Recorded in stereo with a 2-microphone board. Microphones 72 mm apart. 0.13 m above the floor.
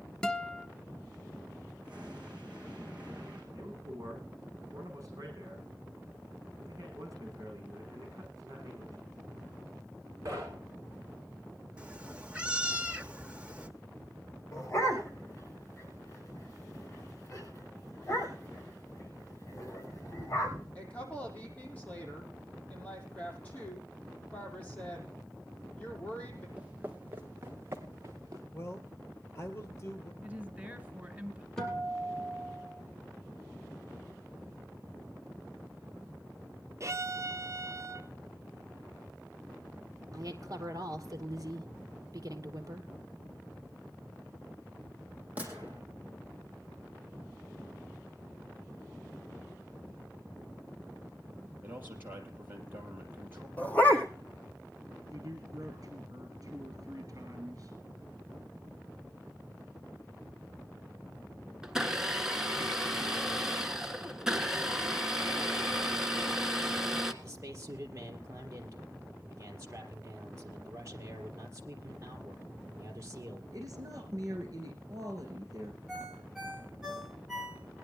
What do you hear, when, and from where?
0.2 s a guitar: 10° left (ahead or behind), 0.9 m
1.8 s an explosion: 15° right (ahead or behind), 5.5 m
3.5 s a man speaking: 45° right (ahead or behind), 8.5 m
10.2 s knocking: 40° right (ahead or behind), 6.5 m
11.8 s a cat meowing: 15° right (ahead or behind), 0.8 m
14.5 s a dog barking: 40° left (ahead or behind), 6 m
20.8 s a woman speaking: 20° left (ahead or behind), 5.5 m
26.6 s footsteps: 15° right (ahead or behind), 3 m; by 28.4 s 40° right (ahead or behind), 4.5 m
28.5 s a man speaking: 40° left (ahead or behind), 2.5 m
30.2 s a woman speaking: 20° right (ahead or behind), 1.8 m
31.6 s a guitar: 10° left (ahead or behind), 4.5 m
36.8 s a violin: 40° right (ahead or behind), 0.7 m
40.1 s a woman speaking: 50° right (ahead or behind), 2.5 m
45.4 s a gunshot: 20° right (ahead or behind), 4 m
51.6 s a man speaking: 25° right (ahead or behind), 4.5 m
53.6 s a dog barking: 25° left (ahead or behind), 2 m
55.1 s a man speaking: 55° right (ahead or behind), 2 m
61.6 s a blender: 10° right (ahead or behind), 1.6 m
67.2 s a man speaking: 40° right (ahead or behind), 4 m
73.5 s a woman speaking: 50° right (ahead or behind), 7.5 m
75.9 s a ringtone: 5° right (ahead or behind), 7 m